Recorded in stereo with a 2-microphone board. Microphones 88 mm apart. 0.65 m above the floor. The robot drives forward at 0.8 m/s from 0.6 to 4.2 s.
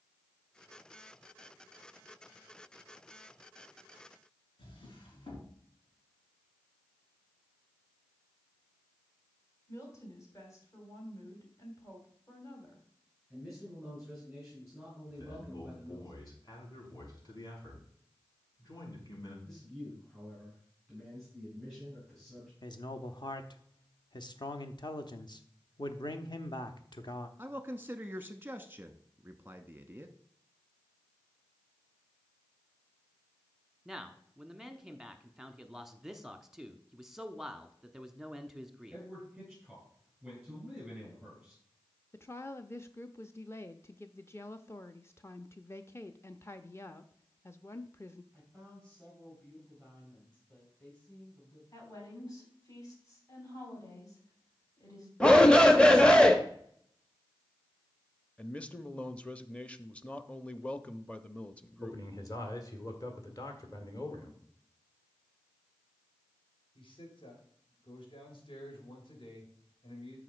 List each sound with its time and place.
4.6 s a drawer: 60° left (ahead or behind), 4 m
9.7 s a woman speaking: 30° left (ahead or behind), 3.5 m
13.3 s a man speaking: 5° right (ahead or behind), 4.5 m
15.1 s a man speaking: 45° left (ahead or behind), 5.5 m
19.4 s a man speaking: centre (ahead or behind), 5.5 m
22.6 s a man speaking: 50° left (ahead or behind), 1.0 m
27.4 s a man speaking: 20° right (ahead or behind), 0.8 m
33.9 s a man speaking: 5° right (ahead or behind), 1.0 m
38.9 s a man speaking: 5° right (ahead or behind), 6.5 m
42.1 s a woman speaking: 30° left (ahead or behind), 0.5 m
48.3 s a woman speaking: 15° left (ahead or behind), 6 m
51.7 s a woman speaking: 35° left (ahead or behind), 4.5 m
55.2 s a shout: 10° left (ahead or behind), 0.7 m
58.4 s a man speaking: 15° left (ahead or behind), 0.7 m
61.8 s a man speaking: 40° left (ahead or behind), 1.8 m
66.8 s a man speaking: 65° left (ahead or behind), 3 m